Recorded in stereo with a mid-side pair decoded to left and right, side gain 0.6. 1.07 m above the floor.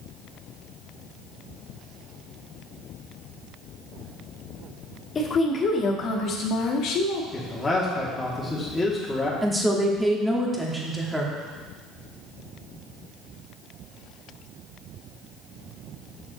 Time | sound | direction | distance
5.2 | a woman speaking | 30° left | 2 m
7.3 | a man speaking | 15° left | 1.9 m
9.4 | a woman speaking | 10° right | 2.0 m